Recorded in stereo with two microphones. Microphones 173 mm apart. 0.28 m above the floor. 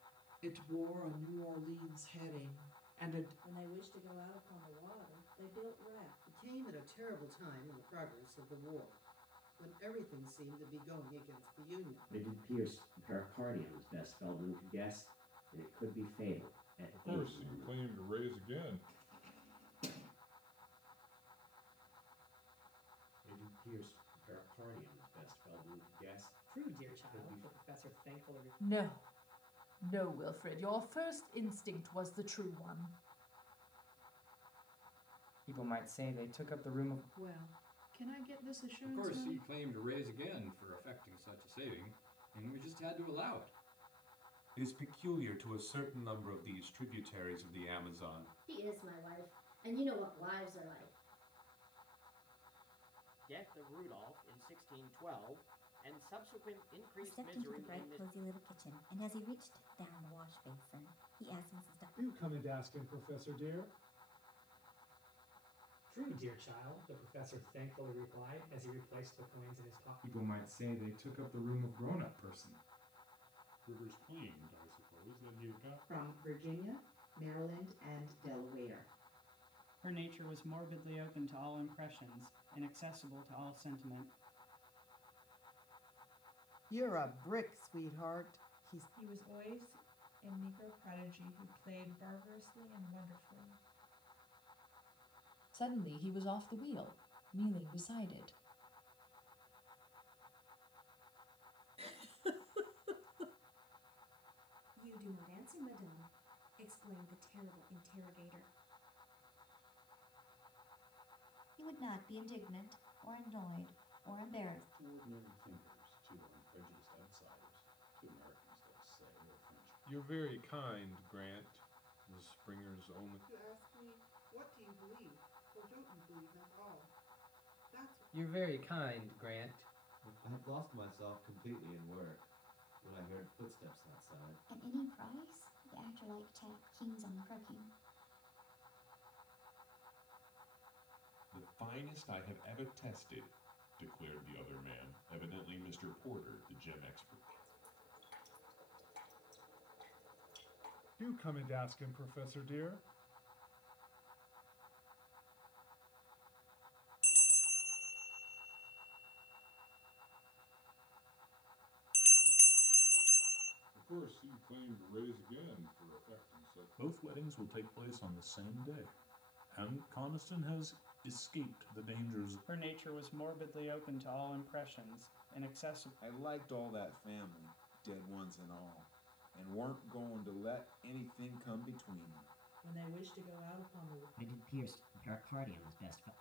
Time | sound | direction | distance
0.4 | a woman speaking | 55° right (ahead or behind) | 4.5 m
3.4 | a woman speaking | 80° right | 7.5 m
6.3 | a man speaking | 65° right (ahead or behind) | 4.5 m
12.1 | a man speaking | 65° right (ahead or behind) | 4 m
16.9 | a man speaking | 35° right (ahead or behind) | 1.0 m
18.9 | keys jangling | 40° right (ahead or behind) | 2 m
23.2 | a man speaking | 60° right (ahead or behind) | 3.5 m
26.5 | a man speaking | 80° right | 4.5 m
28.6 | a woman speaking | 20° left (ahead or behind) | 1.1 m
35.5 | a man speaking | 20° left (ahead or behind) | 1.4 m
37.2 | a woman speaking | 55° right (ahead or behind) | 2.5 m
38.8 | a man speaking | 55° right (ahead or behind) | 2 m
44.6 | a man speaking | 35° right (ahead or behind) | 2.5 m
48.5 | a woman speaking | 60° right (ahead or behind) | 2.5 m
53.3 | a man speaking | 10° right (ahead or behind) | 1.8 m
57.0 | a woman speaking | 20° left (ahead or behind) | 1.3 m
62.0 | a man speaking | 80° right | 8 m
65.9 | a man speaking | 70° right (ahead or behind) | 6 m
70.0 | a man speaking | 55° right (ahead or behind) | 2.5 m
73.7 | a man speaking | 60° right (ahead or behind) | 5 m
75.9 | a woman speaking | 75° right (ahead or behind) | 5.5 m
79.8 | a man speaking | 40° right (ahead or behind) | 2 m
86.7 | a woman speaking | 15° left (ahead or behind) | 1.1 m
89.0 | a woman speaking | 60° right (ahead or behind) | 3.5 m
95.5 | a woman speaking | 30° left (ahead or behind) | 1.5 m
101.8 | a giggle | 35° right (ahead or behind) | 1.0 m
104.8 | a woman speaking | 55° right (ahead or behind) | 3 m
111.6 | a woman speaking | 30° left (ahead or behind) | 1.6 m
114.7 | a man speaking | 80° right | 7 m
119.9 | a man speaking | centre (ahead or behind) | 1.0 m
123.3 | a woman speaking | 50° right (ahead or behind) | 3 m
128.1 | a man speaking | 10° right (ahead or behind) | 1.0 m
130.2 | a man speaking | 75° right (ahead or behind) | 8 m
134.5 | a woman speaking | 20° left (ahead or behind) | 1.9 m
141.3 | a man speaking | 40° left (ahead or behind) | 1.9 m
147.3 | dripping | 80° right | 4 m
151.0 | a man speaking | 10° left (ahead or behind) | 1.0 m
157.0 | a bell | 40° left (ahead or behind) | 0.7 m
163.8 | a man speaking | 80° right | 7 m
166.8 | a man speaking | 20° right (ahead or behind) | 1.3 m
172.5 | a man speaking | 30° left (ahead or behind) | 1.0 m
176.0 | a man speaking | 30° left (ahead or behind) | 1.3 m
182.6 | a woman speaking | 45° right (ahead or behind) | 3 m
184.2 | a man speaking | 55° left (ahead or behind) | 2.0 m